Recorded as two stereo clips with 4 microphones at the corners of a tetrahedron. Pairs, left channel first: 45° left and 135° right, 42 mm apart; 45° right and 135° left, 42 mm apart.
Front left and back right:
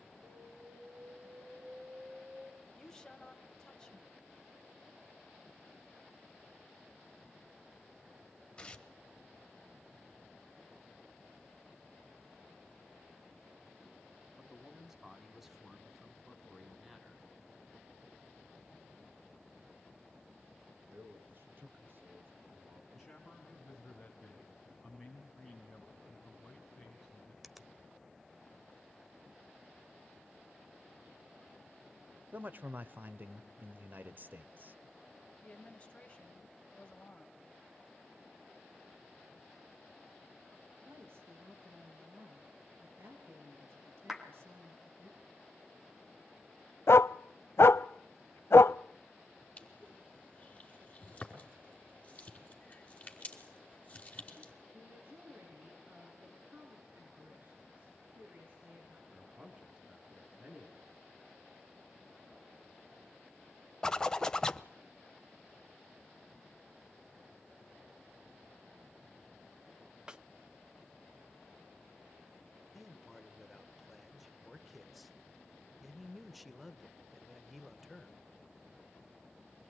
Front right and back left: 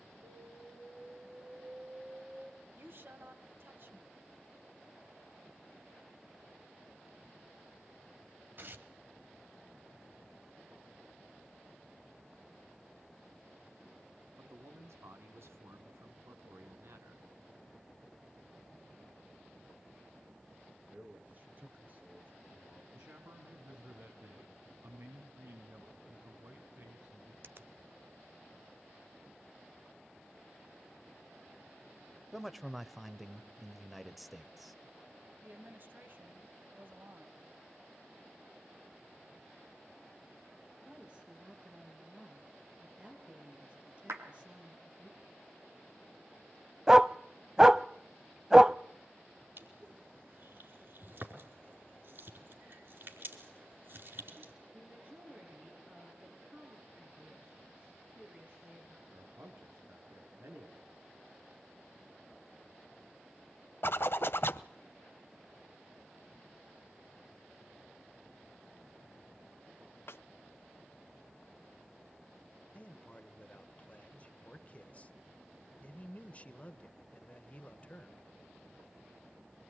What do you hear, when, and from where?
0.2 s an alarm: straight behind, 7 m
2.8 s a woman speaking: 115° left, 2 m
8.6 s tearing paper: 110° left, 1.5 m
14.4 s a man speaking: 140° left, 2.5 m
20.9 s a man speaking: 175° right, 5 m
22.9 s a man speaking: 135° left, 4 m
27.4 s a finger snap: 135° left, 1.1 m
32.3 s a man speaking: 135° right, 1.1 m
35.4 s a woman speaking: 105° left, 2.5 m
40.9 s a woman speaking: 160° right, 7.5 m
44.1 s a clap: 140° left, 4 m
46.9 s a dog barking: 60° left, 0.6 m
49.6 s crushing: 105° left, 5.5 m
54.7 s a woman speaking: 175° right, 6.5 m
59.1 s a man speaking: 155° left, 6 m
63.8 s a zipper: 25° right, 0.9 m
70.1 s a snare drum: 65° right, 0.8 m
72.7 s a man speaking: 45° right, 1.3 m